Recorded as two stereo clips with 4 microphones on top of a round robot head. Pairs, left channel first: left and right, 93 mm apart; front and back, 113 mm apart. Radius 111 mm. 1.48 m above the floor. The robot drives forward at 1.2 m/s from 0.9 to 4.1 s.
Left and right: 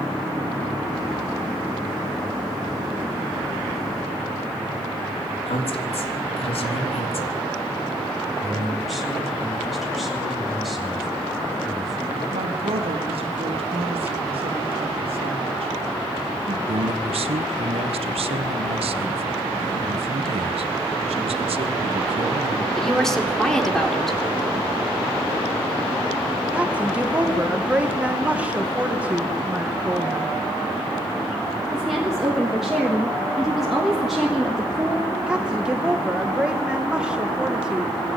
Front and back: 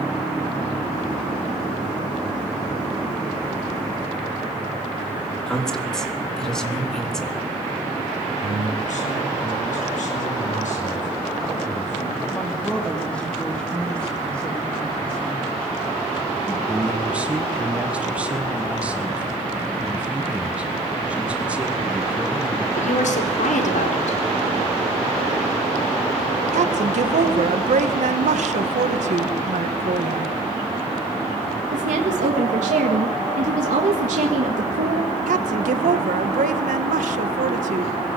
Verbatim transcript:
Nonsense. That is very painful. In the pursuit, the master said to myself, in a few days, she was considered to be killed. But you were so quiet about it. Captain, give over. A brave man must show fortitude, my boy. His hand was open for charity, and he was always the champion of the poor. Captain, give over. A brave man must show fortitude.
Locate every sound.
5.5 s a woman speaking: 85° left, 3.5 m
8.4 s a man speaking: straight ahead, 9 m
12.3 s a woman speaking: 80° right, 3 m
16.7 s a man speaking: 100° right, 1.5 m
22.8 s a woman speaking: 5° left, 3.5 m
26.5 s a woman speaking: 170° right, 2.0 m
31.7 s a woman speaking: straight behind, 1.8 m
35.3 s a woman speaking: 175° right, 1.1 m